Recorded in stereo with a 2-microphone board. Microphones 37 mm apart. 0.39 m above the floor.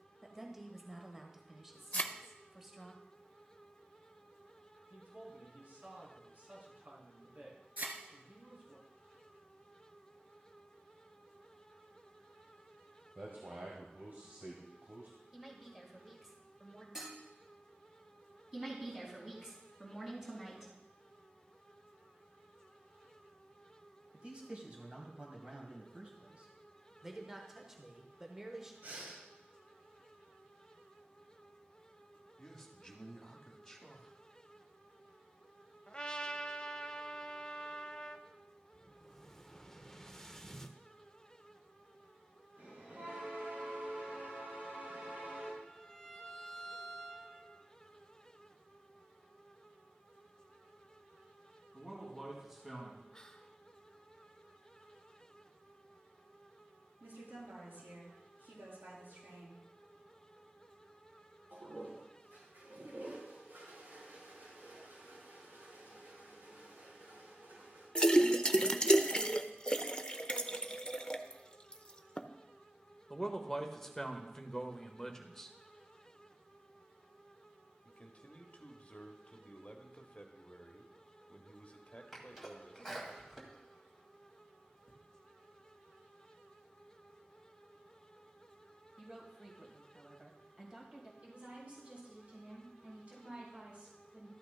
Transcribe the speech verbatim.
But Dundee was not allowed to finish his sentence, for Strachan... He told me he saw him at such a time in the day, and he was what... That's why I propose to say close. He might be there for weeks, from morning... He might be there for weeks, from morning till night. But these fishes were not upon the ground in the first place. They did not touch me, but merely... Sh Yes, Jiminy Akat Shah. The well of life is found. Mister Dunbar is here. He goes by this train. The well of life is found in Fingolian legends. He continued to observe till the eleventh of February, when he was attacked by illness. He wrote frequently, however, and Doctor De- it was I who suggested it to him, and he took my advice when he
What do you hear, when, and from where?
0.2 s a woman speaking: 10° right (ahead or behind), 1.3 m
1.9 s a thud: 40° left (ahead or behind), 0.6 m
4.9 s a man speaking: 55° right (ahead or behind), 4 m
7.8 s a thud: 55° right (ahead or behind), 1.6 m
13.2 s a man speaking: 55° right (ahead or behind), 1.5 m
15.3 s a woman speaking: 5° right (ahead or behind), 2.0 m
16.9 s dishes clattering: 10° right (ahead or behind), 5 m
18.5 s a woman speaking: 10° right (ahead or behind), 3.5 m
24.1 s a man speaking: 30° right (ahead or behind), 2.5 m
27.0 s a man speaking: 10° right (ahead or behind), 1.0 m
28.8 s breathing: 55° right (ahead or behind), 2.5 m
32.4 s a man speaking: 10° left (ahead or behind), 2.0 m
35.9 s a trumpet: 25° left (ahead or behind), 0.5 m
38.7 s an explosion: 15° left (ahead or behind), 0.7 m
42.6 s a bell: 75° right (ahead or behind), 4.5 m
45.6 s a violin: 10° left (ahead or behind), 1.0 m
51.7 s a man speaking: 10° right (ahead or behind), 2.5 m
53.1 s whispering: 20° left (ahead or behind), 0.8 m
57.0 s a woman speaking: 75° right (ahead or behind), 6.5 m
61.5 s a toilet flushing: 70° right (ahead or behind), 4.5 m
68.0 s a splash: 25° left (ahead or behind), 0.5 m
73.1 s a man speaking: 10° left (ahead or behind), 1.0 m
77.8 s a man speaking: 35° left (ahead or behind), 1.2 m
82.1 s a sneeze: 5° right (ahead or behind), 2.5 m
89.0 s a woman speaking: 15° right (ahead or behind), 2.5 m
91.2 s a woman speaking: 35° right (ahead or behind), 4 m